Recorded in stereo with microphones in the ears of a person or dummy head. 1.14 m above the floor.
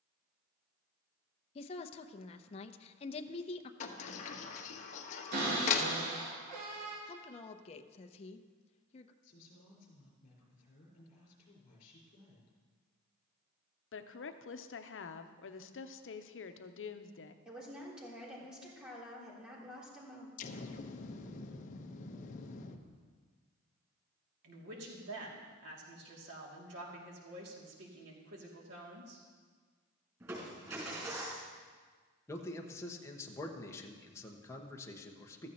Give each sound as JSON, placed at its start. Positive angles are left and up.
{"t": 1.6, "sound": "a woman speaking", "side_deg": 30, "distance_m": 0.7}
{"t": 3.8, "sound": "a sliding door", "side_deg": 40, "distance_m": 1.2}
{"t": 5.3, "sound": "a cupboard door", "side_deg": -70, "distance_m": 6.0}
{"t": 7.1, "sound": "a woman speaking", "side_deg": 35, "distance_m": 0.8}
{"t": 9.2, "sound": "a woman speaking", "side_deg": 40, "distance_m": 4.5}
{"t": 13.9, "sound": "a woman speaking", "side_deg": 50, "distance_m": 0.8}
{"t": 17.4, "sound": "a woman speaking", "side_deg": -10, "distance_m": 3.0}
{"t": 20.4, "sound": "an explosion", "side_deg": 40, "distance_m": 0.9}
{"t": 24.4, "sound": "a woman speaking", "side_deg": -70, "distance_m": 2.5}
{"t": 30.2, "sound": "crushing", "side_deg": -20, "distance_m": 4.5}
{"t": 32.3, "sound": "a man speaking", "side_deg": 15, "distance_m": 1.2}